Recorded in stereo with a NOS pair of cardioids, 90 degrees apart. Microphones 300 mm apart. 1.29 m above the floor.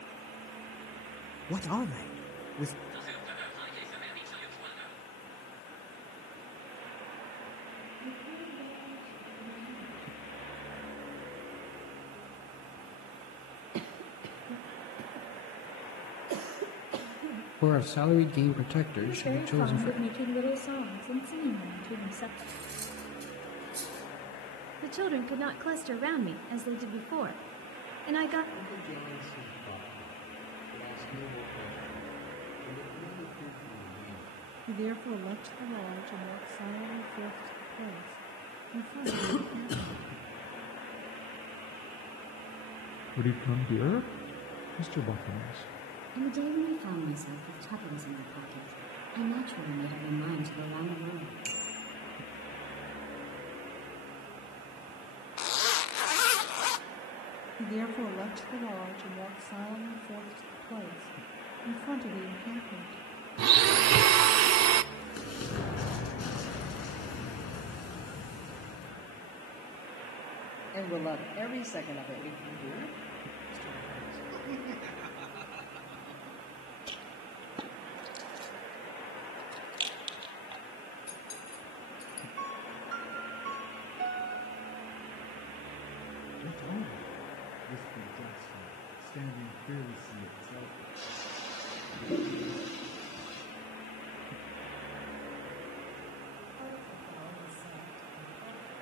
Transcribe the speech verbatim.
What are they? With... Or a salaried game protector should be chosen for making little songs and singing them to themselves. The children could not cluster around me as they did before, and I got He therefore left the lodge and walked silently forth to the place in front of the camp. What have you done here, Mister Buckles? On the day when I found myself with tuppence in my pocket, I naturally made up my mind to go round the room. He therefore left the lodge and walked silently forth to the place in front of the encampment. And we'll love every second of it we can do. Standing fearlessly itself.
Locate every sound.
1.5 s a man speaking: 10° left, 0.6 m
2.9 s whispering: 40° right, 4 m
8.0 s a woman speaking: 50° right, 9.5 m
13.7 s a cough: 65° right, 1.1 m
17.6 s a man speaking: 65° left, 0.7 m
19.0 s a woman speaking: 30° left, 1.9 m
22.4 s cutlery clinking: 35° right, 5 m
24.8 s a woman speaking: 45° right, 1.2 m
28.5 s a man speaking: 25° left, 4.5 m
34.7 s a woman speaking: 40° right, 1.1 m
39.0 s a cough: 50° left, 3 m
43.2 s a man speaking: 40° left, 0.6 m
46.1 s a woman speaking: 50° right, 1.9 m
51.5 s a bicycle bell: 30° right, 5.5 m
55.4 s a zipper: 65° left, 0.5 m
57.6 s a woman speaking: straight ahead, 1.8 m
63.4 s a blender: 60° right, 0.7 m
64.9 s an explosion: 50° left, 5.5 m
70.7 s a woman speaking: 10° left, 1.9 m
72.2 s a man speaking: 25° left, 3 m
74.3 s laughter: 70° right, 2.5 m
76.9 s a rattle: 15° right, 1.8 m
81.1 s cutlery clinking: 60° left, 3.5 m
82.4 s a piano: 40° right, 1.6 m
86.4 s a man speaking: 40° left, 1.2 m
91.0 s a toilet flushing: 20° left, 7.5 m
96.5 s a woman speaking: 25° right, 6 m